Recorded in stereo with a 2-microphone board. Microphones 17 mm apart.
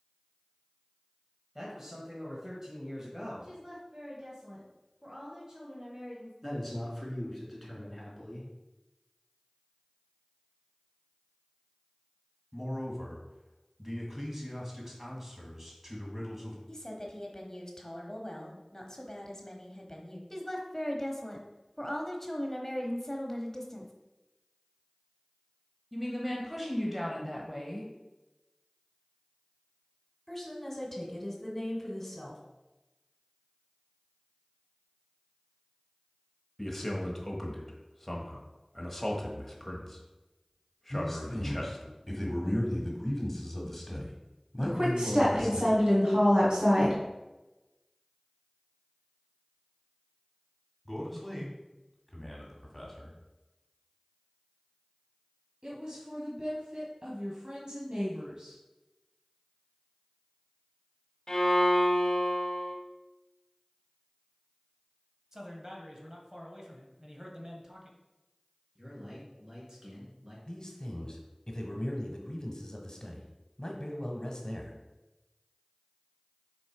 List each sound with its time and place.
1.6 s a man speaking: 20° right (ahead or behind), 1.6 m
3.4 s a woman speaking: 40° right (ahead or behind), 1.6 m
6.4 s a man speaking: centre (ahead or behind), 3 m
12.5 s a man speaking: 25° right (ahead or behind), 1.9 m
16.7 s a woman speaking: 35° left (ahead or behind), 1.2 m
20.3 s a woman speaking: 15° left (ahead or behind), 1.1 m
25.9 s a woman speaking: 5° right (ahead or behind), 1.1 m
30.3 s a woman speaking: 5° left (ahead or behind), 1.9 m
36.6 s a man speaking: 10° left (ahead or behind), 1.2 m
40.9 s a man speaking: 5° left (ahead or behind), 1.6 m
44.6 s a woman speaking: 55° right (ahead or behind), 2.5 m
50.9 s a man speaking: 5° right (ahead or behind), 1.9 m
55.6 s a woman speaking: 50° right (ahead or behind), 1.5 m
61.3 s a violin: 30° left (ahead or behind), 1.2 m
65.3 s a man speaking: 30° right (ahead or behind), 1.4 m
68.8 s a man speaking: 30° right (ahead or behind), 3.5 m
70.5 s a man speaking: 45° left (ahead or behind), 1.3 m